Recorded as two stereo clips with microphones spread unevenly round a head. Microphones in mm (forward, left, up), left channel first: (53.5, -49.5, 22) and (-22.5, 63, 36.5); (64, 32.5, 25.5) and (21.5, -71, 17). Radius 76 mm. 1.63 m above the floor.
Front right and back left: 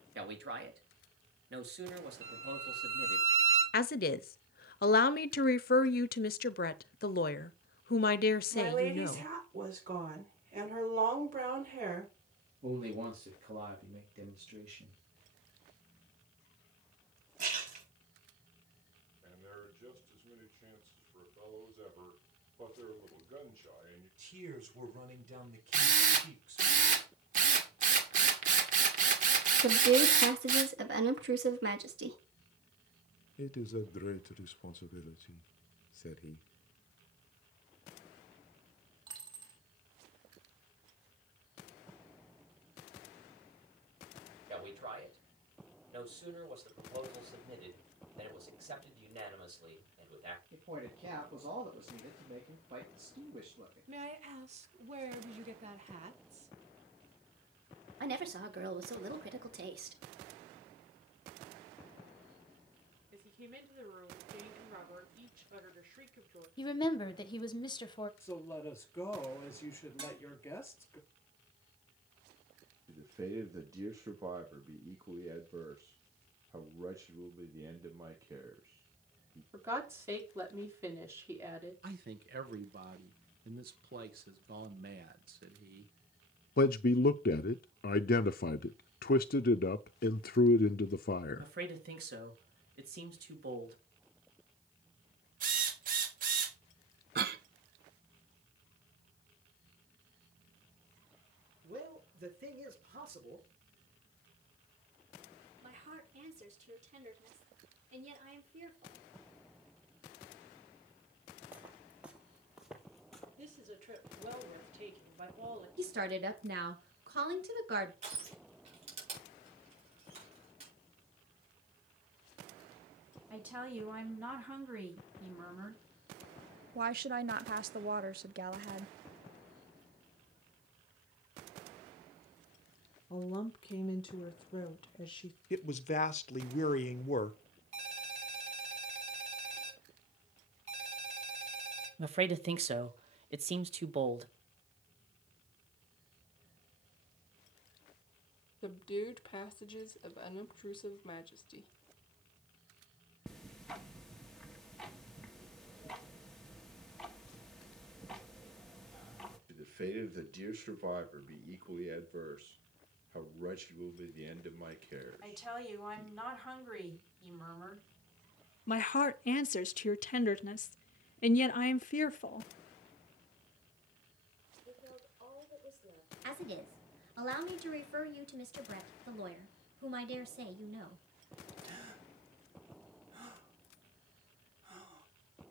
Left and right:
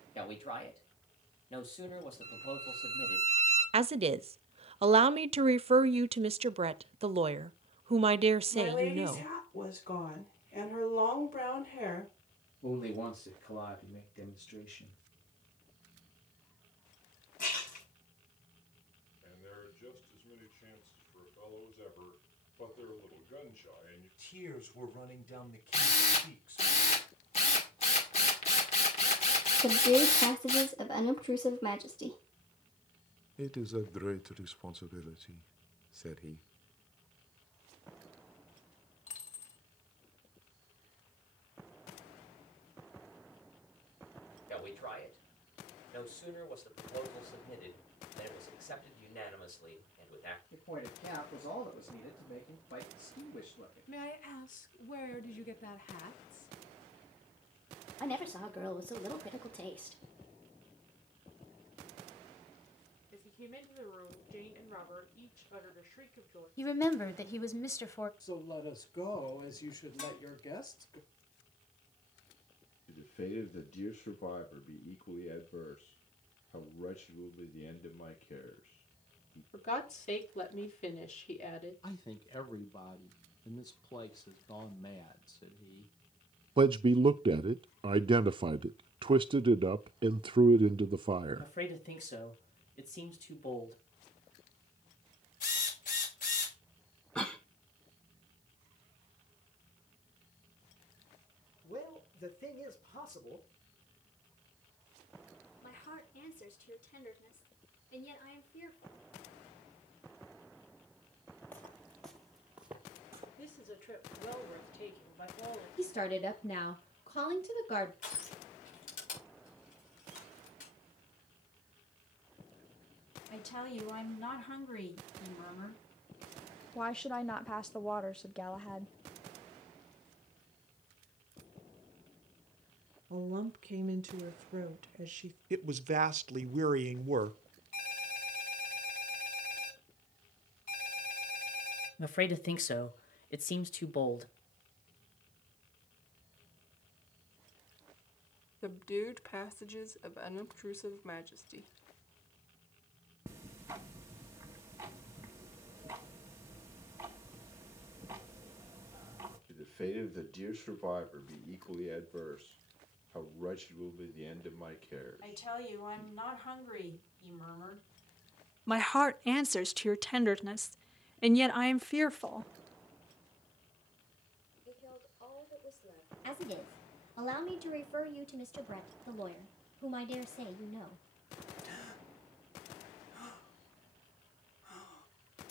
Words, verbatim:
Shall we try it? No sooner was the proposal submitted. As it is, allow me to refer you to Mister Brett, the lawyer, whom I dare say you know. My lady's hat was gone, and her long brown hair. Only once did Calliope make demonstration. And there are just as many chances for a fellow as ever, but they're a little gun-shy, and tears were running down the king's cheeks. Subdued passages of unobtrusive majesty. It is a great responsibility, said he. Shall we try it? No sooner was the proposal submitted than it was accepted unanimously and with act. The pointed cap was all that was needed to make him quite distinguished looking. May I ask, where did you get that hat? I never saw a girl with so little critical taste. As he came into the room, Jane and Robert each uttered a shriek of joy. He remembered that he was Mister Fork. So let us go, as you should let your guests go. To the fate of the dear survivor be equally adverse, how wretched will be the end of my cares. He... For God's sake, let me finish, he added. I think everybody in this place has gone mad, said he. Pledgeby looked at it, identified it, twisted it up, and threw it into the fire. I'm afraid to think so. It seems too bold. Well, the thing is possible. My heart answers to your tenderness, and yet I am fearful. This is a trip well worth taking by all. He started up now, calling to the guard. I tell you, I'm not hungry, he murmured. Why should I not pass the water, said Galahad. A lump came into her throat as she... It was vastly wearying work. I'm afraid to think so. It seems too bold. Subdued passages of unobtrusive majesty. To the fate of the dear survivor be equally adverse, how wretched will be the end of my cares. I tell you, I'm not hungry, he murmured. My heart answers to your tenderness, and yet I am fearful. It held all that was left. As it is, allow me to refer you to Mister Brett, the lawyer, whom I dare say you know.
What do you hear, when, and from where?
0.1 s a man speaking: 125° left, 3 m
2.2 s a violin: 115° left, 6 m
3.7 s a woman speaking: 80° right, 0.6 m
8.5 s a woman speaking: 100° left, 6 m
12.6 s a man speaking: 85° left, 4 m
17.4 s a splash: 95° left, 5.5 m
19.2 s a man speaking: 75° left, 6 m
24.2 s a man speaking: 90° left, 5.5 m
25.7 s a drill: 105° left, 2 m
29.6 s a woman speaking: 135° left, 2 m
33.4 s a man speaking: 25° right, 0.7 m
39.1 s a dropped coin: 70° left, 2.5 m
44.5 s a man speaking: 80° left, 7.5 m
50.5 s a man speaking: 75° left, 3 m
53.9 s a woman speaking: 80° left, 1.8 m
58.0 s a woman speaking: 145° left, 2 m
63.1 s a woman speaking: 100° left, 4.5 m
66.6 s a woman speaking: 5° left, 1.3 m
68.2 s a woman speaking: 20° left, 3.5 m
70.0 s dishes clattering: 70° left, 8 m
72.9 s a man speaking: 55° left, 1.4 m
79.5 s a woman speaking: 55° left, 3.5 m
81.8 s a man speaking: 130° left, 1.0 m
86.6 s a man speaking: 75° right, 0.5 m
91.4 s a man speaking: 110° left, 3 m
95.4 s a drill: 100° left, 2 m
97.2 s a cough: 150° left, 1.0 m
101.6 s a man speaking: 105° left, 3 m
105.6 s a woman speaking: 85° left, 4.5 m
111.5 s footsteps: 90° left, 1.7 m; by 113.3 s 150° right, 1.7 m
113.4 s a woman speaking: 90° left, 4 m
115.8 s a woman speaking: 120° left, 2.5 m
118.0 s crushing: 80° left, 5.5 m
123.3 s a woman speaking: 45° left, 2.5 m
126.8 s a woman speaking: 150° left, 0.6 m
133.1 s a woman speaking: 115° right, 0.8 m
135.5 s a man speaking: 100° right, 0.7 m
137.7 s a ringtone: 80° left, 7.5 m
142.0 s a man speaking: 80° left, 1.0 m
148.6 s a woman speaking: straight ahead, 1.1 m
153.3 s ticking: 155° right, 0.9 m
159.5 s a man speaking: 155° left, 2.0 m
165.2 s a woman speaking: 35° left, 5.5 m
168.7 s a woman speaking: 20° right, 0.6 m
174.7 s a woman speaking: 70° left, 8.5 m
176.2 s a woman speaking: 120° left, 2 m
181.6 s a gasp: 70° left, 8.5 m